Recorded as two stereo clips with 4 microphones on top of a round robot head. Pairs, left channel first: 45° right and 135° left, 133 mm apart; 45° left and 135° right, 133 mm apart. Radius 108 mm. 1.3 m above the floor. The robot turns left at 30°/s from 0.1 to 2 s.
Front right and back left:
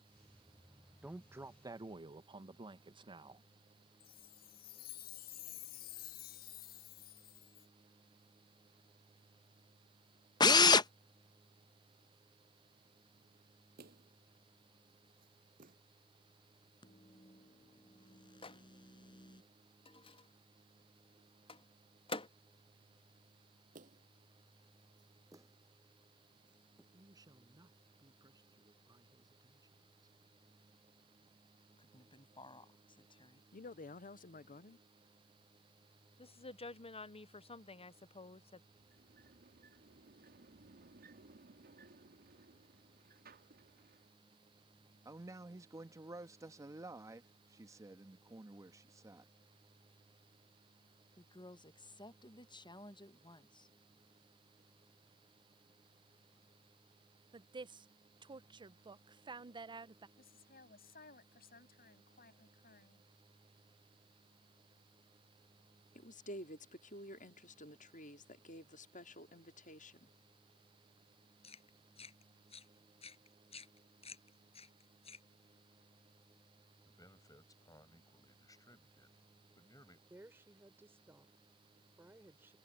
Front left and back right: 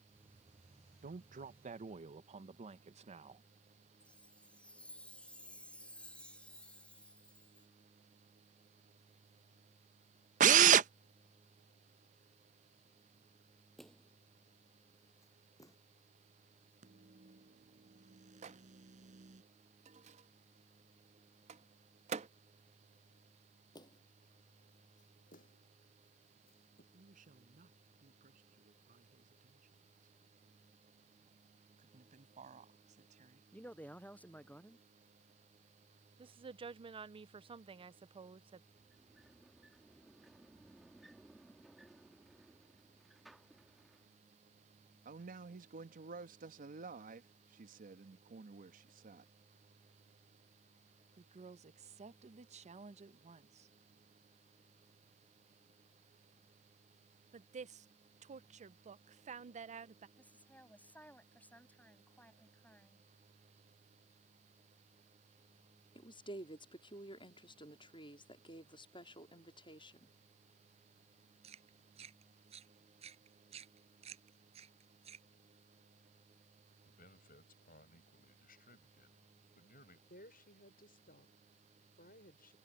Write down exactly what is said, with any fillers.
Don't drop that oil upon the blankets now. You know the outhouse in my garden? This is a judgment on me for something, I suppose. That oh, now he's going to roast us alive, she said in the corner where she sat. The girls accepted the challenge at once. But this torture book found that out about... Missus Hale was silent for some time, quietly purring. It was David's peculiar interest in the trees that gave the special invitation. The benefits are unequally distributed, but nearly... There she had to stop, for I had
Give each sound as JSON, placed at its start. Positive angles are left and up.
{"t": 1.0, "sound": "a man speaking", "azimuth_deg": -145}
{"t": 4.0, "sound": "a chime", "azimuth_deg": -40}
{"t": 10.4, "sound": "a drill", "azimuth_deg": -105}
{"t": 13.8, "sound": "footsteps", "azimuth_deg": 130}
{"t": 16.8, "sound": "a microwave", "azimuth_deg": -100}
{"t": 18.4, "sound": "a microwave", "azimuth_deg": -95}
{"t": 23.8, "sound": "footsteps", "azimuth_deg": 105}
{"t": 26.9, "sound": "a man speaking", "azimuth_deg": -160}
{"t": 31.8, "sound": "a woman speaking", "azimuth_deg": -100}
{"t": 33.5, "sound": "a man speaking", "azimuth_deg": -35}
{"t": 36.2, "sound": "a woman speaking", "azimuth_deg": -90}
{"t": 38.7, "sound": "a sliding door", "azimuth_deg": 135}
{"t": 45.0, "sound": "a man speaking", "azimuth_deg": -155}
{"t": 51.2, "sound": "a woman speaking", "azimuth_deg": -100}
{"t": 57.3, "sound": "a woman speaking", "azimuth_deg": -170}
{"t": 60.2, "sound": "a woman speaking", "azimuth_deg": -35}
{"t": 66.0, "sound": "a woman speaking", "azimuth_deg": -15}
{"t": 71.4, "sound": "chewing", "azimuth_deg": -90}
{"t": 76.8, "sound": "a man speaking", "azimuth_deg": 20}
{"t": 80.1, "sound": "a woman speaking", "azimuth_deg": 60}